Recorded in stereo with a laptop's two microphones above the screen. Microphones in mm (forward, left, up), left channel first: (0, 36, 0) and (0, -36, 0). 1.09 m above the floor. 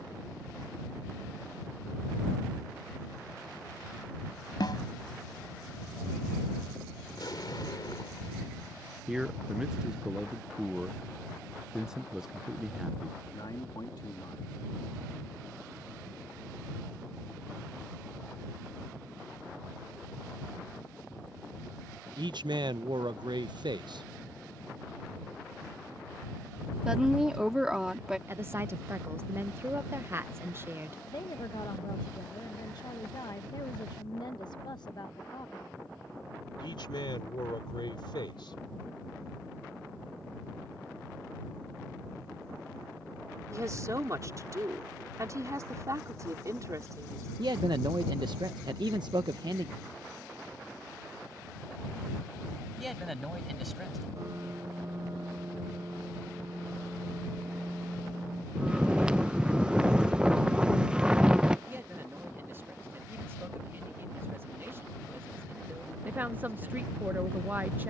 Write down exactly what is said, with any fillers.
Here, amidst his beloved poor, Vincent was completely happy. nine point two nine. Each man wore a grave face. Suddenly overawed by At the sight of Freckles, the men threw up their hats and cheered. They never got on well together, and when Charlie died, there was a tremendous fuss about the property. Each man wore a grave face. He has so much to do, and he has the faculty of interesting me. He had been annoyed and distressed, and even spoke of handing... He had been annoyed and distressed. He had been annoyed and distressed, and even spoke of handing in his resignation because of his inability... They found some street porter with a wide chest.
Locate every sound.
4.6 s a snare drum: 65° left (ahead or behind)
7.1 s an explosion: 65° left (ahead or behind)
9.1 s a man speaking: 10° right (ahead or behind)
13.3 s a man speaking: 65° left (ahead or behind)
22.2 s a man speaking: 75° right (ahead or behind)
26.9 s a woman speaking: 10° right (ahead or behind)
28.3 s a woman speaking: 30° right (ahead or behind)
31.1 s a woman speaking: 65° left (ahead or behind)
36.6 s a man speaking: 85° left
43.5 s a woman speaking: 45° right (ahead or behind)
47.4 s a man speaking: 70° right (ahead or behind)
52.8 s a man speaking: centre (ahead or behind)
54.2 s a piano: 45° right (ahead or behind)
58.5 s snoring: 15° right (ahead or behind)
61.7 s a man speaking: 30° right (ahead or behind)
66.0 s a woman speaking: 25° right (ahead or behind)